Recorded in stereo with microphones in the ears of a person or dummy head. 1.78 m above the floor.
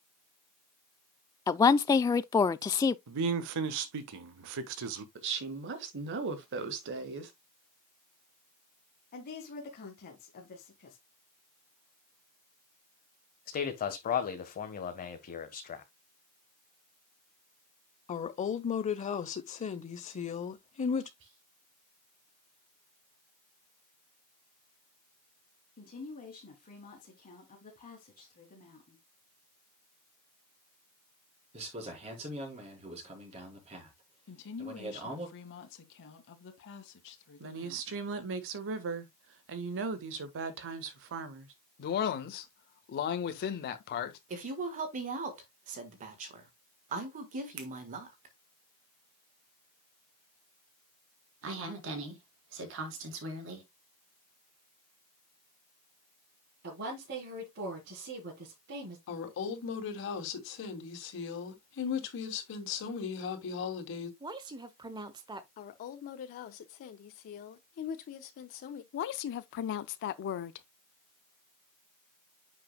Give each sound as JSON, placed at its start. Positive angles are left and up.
{"t": 1.5, "sound": "a woman speaking", "side_deg": 15, "distance_m": 0.6}
{"t": 3.1, "sound": "a man speaking", "side_deg": -65, "distance_m": 1.2}
{"t": 5.2, "sound": "a woman speaking", "side_deg": -70, "distance_m": 1.8}
{"t": 9.1, "sound": "a woman speaking", "side_deg": 45, "distance_m": 2.0}
{"t": 13.5, "sound": "a man speaking", "side_deg": 45, "distance_m": 1.5}
{"t": 18.1, "sound": "a woman speaking", "side_deg": 35, "distance_m": 0.9}
{"t": 21.2, "sound": "whispering", "side_deg": -70, "distance_m": 5.5}
{"t": 25.8, "sound": "a woman speaking", "side_deg": 40, "distance_m": 3.5}
{"t": 31.5, "sound": "a man speaking", "side_deg": -35, "distance_m": 4.0}
{"t": 34.3, "sound": "a woman speaking", "side_deg": 60, "distance_m": 2.0}
{"t": 37.4, "sound": "a woman speaking", "side_deg": -70, "distance_m": 1.5}
{"t": 41.8, "sound": "a man speaking", "side_deg": 50, "distance_m": 1.3}
{"t": 44.3, "sound": "a woman speaking", "side_deg": -35, "distance_m": 1.4}
{"t": 47.6, "sound": "a finger snap", "side_deg": -65, "distance_m": 2.0}
{"t": 51.4, "sound": "a woman speaking", "side_deg": -75, "distance_m": 4.0}
{"t": 56.6, "sound": "a woman speaking", "side_deg": -65, "distance_m": 4.5}
{"t": 59.1, "sound": "a woman speaking", "side_deg": 65, "distance_m": 2.5}
{"t": 64.2, "sound": "a woman speaking", "side_deg": -10, "distance_m": 0.8}
{"t": 65.6, "sound": "a woman speaking", "side_deg": 50, "distance_m": 1.0}
{"t": 68.9, "sound": "a woman speaking", "side_deg": 60, "distance_m": 0.8}